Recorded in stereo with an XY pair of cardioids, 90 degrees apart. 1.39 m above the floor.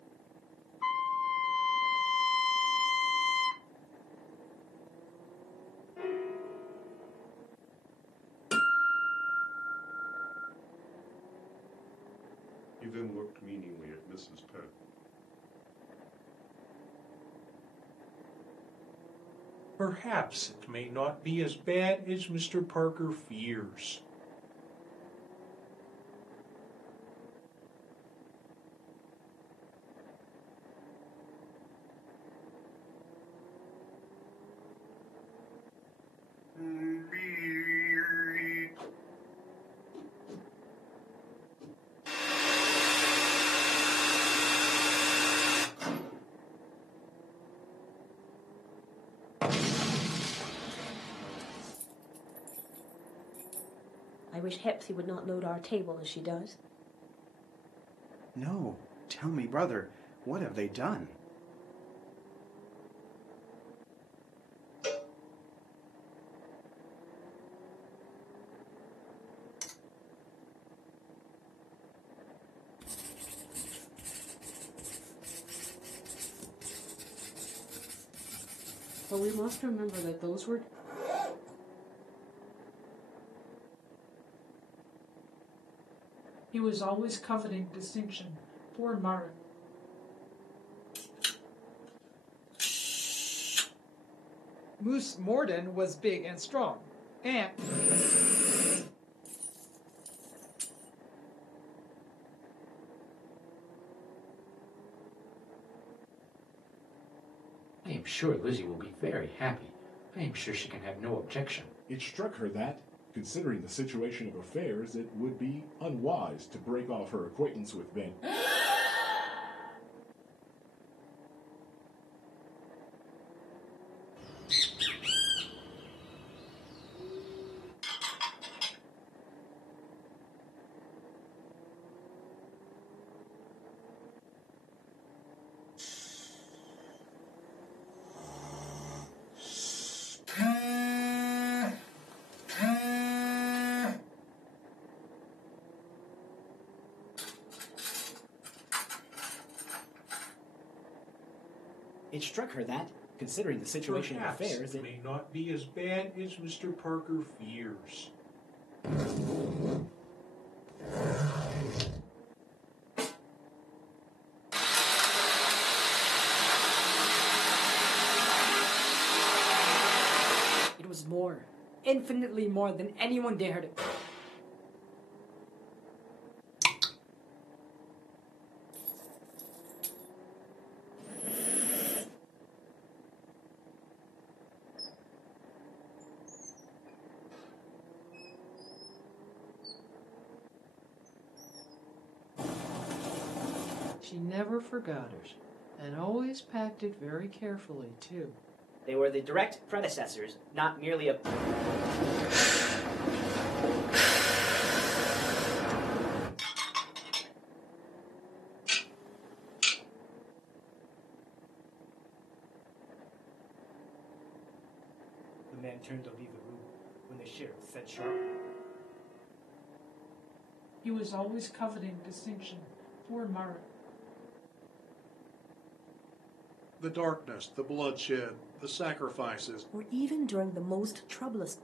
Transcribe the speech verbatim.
He then looked meaningly at Missus Penn. Perhaps it may not be as bad as Mister Parker fears. I wish Hepsy would not load our table as she does. No, tell me, brother, what have they done? But we must remember that those were... He was always coveting distinction. Poor Mark. Moose Morden was big and strong, and... I am sure Lizzie will be very happy. I am sure she can have no objection. It struck her that, considering the situation of affairs, it would be unwise to break off her acquaintance with Ben. It struck her that, considering the situation of affairs, it may not be as bad as Mister Parker fears. It was more, infinitely more than anyone dared. She never forgot it, and always packed it very carefully, too. They were the direct predecessors, not merely a... The man turned to leave the room when the sheriff said sharply. He was always coveting distinction. Poor Mara. The darkness, the bloodshed, the sacrifices. Or even during the most troublous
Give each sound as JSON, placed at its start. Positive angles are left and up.
{"t": 0.8, "sound": "a trumpet", "azimuth_deg": 65, "distance_m": 1.1}
{"t": 6.0, "sound": "a piano", "azimuth_deg": 45, "distance_m": 0.6}
{"t": 8.5, "sound": "a guitar", "azimuth_deg": 45, "distance_m": 1.1}
{"t": 12.8, "sound": "a man speaking", "azimuth_deg": 15, "distance_m": 1.1}
{"t": 19.8, "sound": "a man speaking", "azimuth_deg": -35, "distance_m": 0.8}
{"t": 36.5, "sound": "singing", "azimuth_deg": 60, "distance_m": 1.2}
{"t": 38.8, "sound": "tape being pulled", "azimuth_deg": 65, "distance_m": 1.1}
{"t": 42.1, "sound": "a hair dryer", "azimuth_deg": 60, "distance_m": 0.9}
{"t": 45.8, "sound": "a microwave", "azimuth_deg": -20, "distance_m": 1.0}
{"t": 49.4, "sound": "an explosion", "azimuth_deg": -5, "distance_m": 0.6}
{"t": 51.7, "sound": "keys jangling", "azimuth_deg": -20, "distance_m": 0.8}
{"t": 54.3, "sound": "a woman speaking", "azimuth_deg": 35, "distance_m": 0.6}
{"t": 58.4, "sound": "a man speaking", "azimuth_deg": -35, "distance_m": 0.5}
{"t": 64.8, "sound": "a cowbell", "azimuth_deg": 65, "distance_m": 1.5}
{"t": 69.6, "sound": "a finger snap", "azimuth_deg": 55, "distance_m": 1.2}
{"t": 72.8, "sound": "writing", "azimuth_deg": -15, "distance_m": 0.8}
{"t": 79.1, "sound": "a woman speaking", "azimuth_deg": -15, "distance_m": 0.6}
{"t": 80.7, "sound": "a zipper", "azimuth_deg": -20, "distance_m": 1.1}
{"t": 86.5, "sound": "a woman speaking", "azimuth_deg": 60, "distance_m": 0.8}
{"t": 91.0, "sound": "a camera shutter", "azimuth_deg": 60, "distance_m": 1.4}
{"t": 94.8, "sound": "a woman speaking", "azimuth_deg": 40, "distance_m": 0.6}
{"t": 97.6, "sound": "breathing", "azimuth_deg": 40, "distance_m": 0.7}
{"t": 99.2, "sound": "keys jangling", "azimuth_deg": -10, "distance_m": 0.8}
{"t": 107.8, "sound": "a man speaking", "azimuth_deg": 45, "distance_m": 0.9}
{"t": 111.9, "sound": "a man speaking", "azimuth_deg": 30, "distance_m": 0.6}
{"t": 118.2, "sound": "breathing", "azimuth_deg": 65, "distance_m": 1.5}
{"t": 124.2, "sound": "a bird", "azimuth_deg": 55, "distance_m": 1.0}
{"t": 127.8, "sound": "dishes clattering", "azimuth_deg": 65, "distance_m": 1.4}
{"t": 135.8, "sound": "snoring", "azimuth_deg": -10, "distance_m": 0.8}
{"t": 140.3, "sound": "a phone buzzing", "azimuth_deg": 70, "distance_m": 1.1}
{"t": 147.2, "sound": "cutlery clinking", "azimuth_deg": 70, "distance_m": 1.5}
{"t": 152.1, "sound": "a man speaking", "azimuth_deg": 35, "distance_m": 0.6}
{"t": 153.9, "sound": "a man speaking", "azimuth_deg": 50, "distance_m": 1.0}
{"t": 158.8, "sound": "a zipper", "azimuth_deg": 20, "distance_m": 1.0}
{"t": 163.0, "sound": "a snare drum", "azimuth_deg": -20, "distance_m": 0.9}
{"t": 164.5, "sound": "sawing", "azimuth_deg": -15, "distance_m": 0.6}
{"t": 170.8, "sound": "a man speaking", "azimuth_deg": -35, "distance_m": 0.6}
{"t": 173.8, "sound": "a gunshot", "azimuth_deg": 65, "distance_m": 1.3}
{"t": 176.6, "sound": "dripping", "azimuth_deg": -35, "distance_m": 0.6}
{"t": 178.7, "sound": "keys jangling", "azimuth_deg": -50, "distance_m": 0.7}
{"t": 181.0, "sound": "breathing", "azimuth_deg": 10, "distance_m": 0.6}
{"t": 184.8, "sound": "a squeak", "azimuth_deg": -10, "distance_m": 0.9}
{"t": 189.6, "sound": "a squeak", "azimuth_deg": -30, "distance_m": 1.1}
{"t": 192.4, "sound": "boiling", "azimuth_deg": 55, "distance_m": 0.9}
{"t": 194.0, "sound": "a woman speaking", "azimuth_deg": -20, "distance_m": 0.6}
{"t": 198.9, "sound": "a man speaking", "azimuth_deg": -25, "distance_m": 0.8}
{"t": 201.2, "sound": "breathing", "azimuth_deg": -5, "distance_m": 0.7}
{"t": 206.4, "sound": "dishes clattering", "azimuth_deg": 20, "distance_m": 1.1}
{"t": 208.7, "sound": "ticking", "azimuth_deg": 40, "distance_m": 1.0}
{"t": 215.5, "sound": "a man speaking", "azimuth_deg": -20, "distance_m": 1.0}
{"t": 218.0, "sound": "a piano", "azimuth_deg": 65, "distance_m": 1.4}
{"t": 220.8, "sound": "a woman speaking", "azimuth_deg": 65, "distance_m": 1.5}
{"t": 226.8, "sound": "a man speaking", "azimuth_deg": -35, "distance_m": 0.6}
{"t": 229.7, "sound": "a woman speaking", "azimuth_deg": -10, "distance_m": 0.5}